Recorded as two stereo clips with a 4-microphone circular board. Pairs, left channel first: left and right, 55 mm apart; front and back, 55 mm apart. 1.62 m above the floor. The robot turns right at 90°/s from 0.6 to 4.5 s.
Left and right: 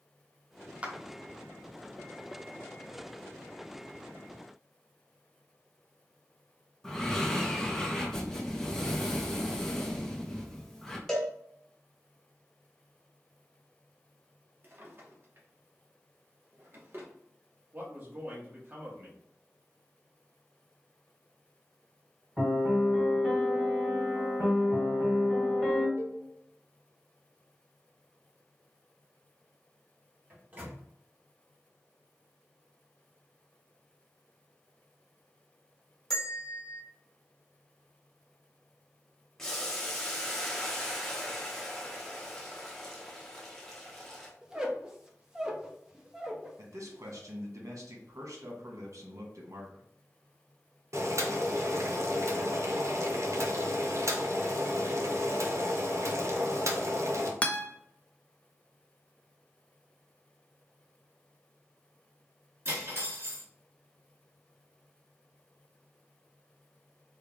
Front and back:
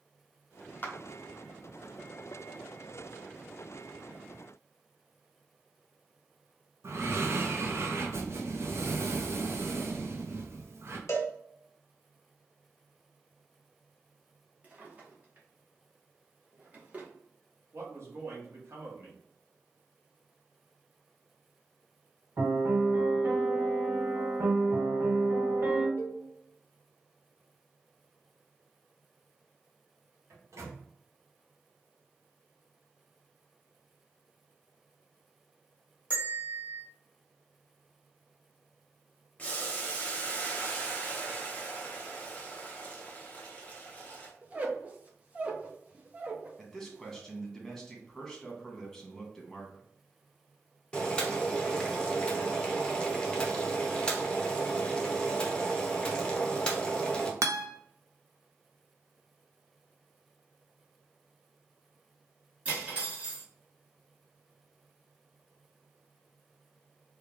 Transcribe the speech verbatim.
What was going to become of me? At this question, the domestic pursed up her lips and looked at Margaret.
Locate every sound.
0.8 s a clap: 35° right, 0.6 m; by 1.0 s 20° right, 0.6 m
6.8 s breathing: 170° left, 0.7 m
11.1 s a cowbell: 10° left, 0.8 m
14.6 s a drawer: 120° right, 1.0 m
17.7 s a man speaking: 150° right, 1.2 m
22.4 s a piano: 170° right, 1.8 m
26.0 s a cowbell: 45° right, 0.6 m
30.3 s a microwave: 150° right, 1.1 m
36.1 s a bell: 170° left, 1.5 m
39.4 s boiling: 20° left, 0.7 m
44.4 s a squeak: 155° right, 0.6 m
46.6 s a man speaking: 85° right, 1.2 m
50.9 s boiling: 70° right, 0.7 m
57.4 s a guitar: 160° left, 0.6 m
62.6 s cutlery clinking: 120° right, 1.5 m